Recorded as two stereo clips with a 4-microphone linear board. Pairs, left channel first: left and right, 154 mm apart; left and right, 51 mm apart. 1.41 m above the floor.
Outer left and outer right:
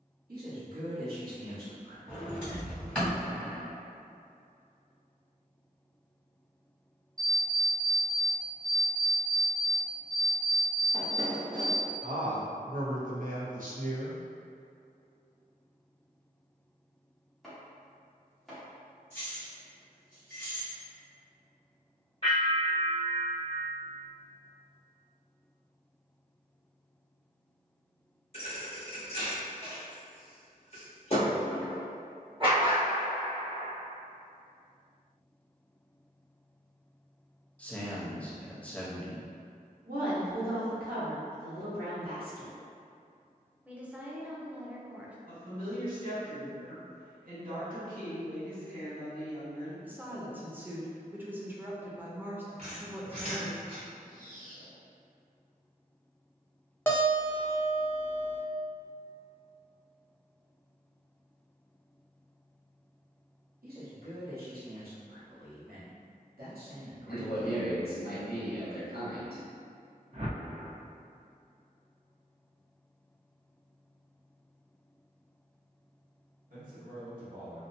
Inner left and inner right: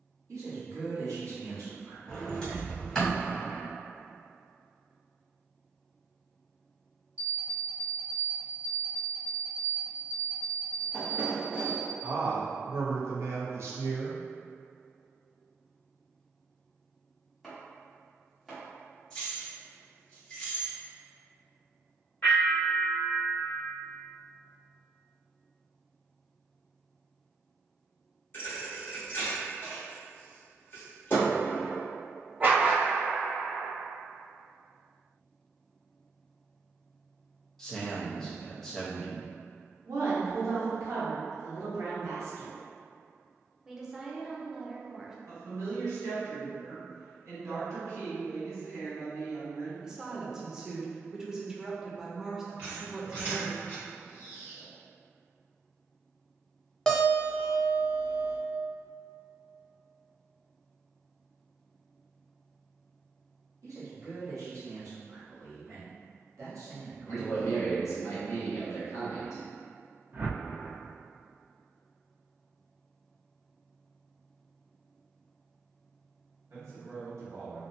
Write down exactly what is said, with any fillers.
He's as good as he's handsome. Ah, murmured the man with a sneer. Sands at seventy. One pulled off the cover of the little brown basket. We decided on the letter course. A familiar step drew near, and Doctor King laid his hand on the young man. A silence ensued, which was interrupted by Martha, who went forward. He's as good as he's handsome, believe me. That's Sand. Wonder what myriads might be of their kind. Then Cinderella went to call him.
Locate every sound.
0.3 s a man speaking: 80° right, 1.3 m
2.1 s a sliding door: 10° left (ahead or behind), 1.8 m
7.2 s an alarm clock: 30° right (ahead or behind), 0.8 m
12.0 s a man speaking: 60° right (ahead or behind), 0.6 m
17.4 s chopping: centre (ahead or behind), 1.0 m
19.1 s keys jangling: 15° left (ahead or behind), 1.4 m
22.2 s a bell: 35° left (ahead or behind), 1.3 m
28.3 s a thud: 40° left (ahead or behind), 1.1 m
32.4 s a dog barking: 30° right (ahead or behind), 0.9 m
37.6 s a man speaking: 10° left (ahead or behind), 0.7 m
39.9 s a woman speaking: 75° right (ahead or behind), 1.1 m
43.6 s a woman speaking: 10° right (ahead or behind), 0.5 m
45.3 s a woman speaking: 65° right (ahead or behind), 1.5 m
49.8 s a woman speaking: 15° right (ahead or behind), 0.5 m
52.6 s a squeak: 40° right (ahead or behind), 1.7 m
54.0 s a squeak: 65° left (ahead or behind), 0.6 m
56.9 s a guitar: 15° left (ahead or behind), 0.5 m
63.6 s a man speaking: 75° right (ahead or behind), 1.0 m
67.1 s a man speaking: 80° left, 1.2 m
70.1 s a whoosh: 40° right (ahead or behind), 0.7 m
76.5 s a man speaking: 65° right (ahead or behind), 1.3 m